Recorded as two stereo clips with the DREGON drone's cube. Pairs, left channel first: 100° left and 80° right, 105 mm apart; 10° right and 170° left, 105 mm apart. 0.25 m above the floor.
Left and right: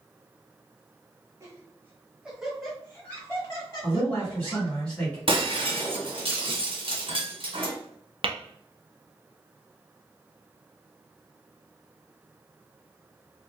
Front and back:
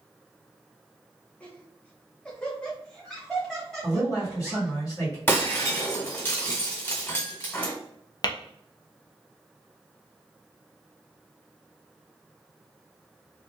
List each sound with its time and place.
1.4 s laughter: 75° right, 1.3 m; by 4.8 s 80° left, 1.7 m
3.8 s a man speaking: 25° left, 1.9 m
5.3 s breaking glass: 75° right, 1.5 m
8.2 s tapping: 60° right, 0.6 m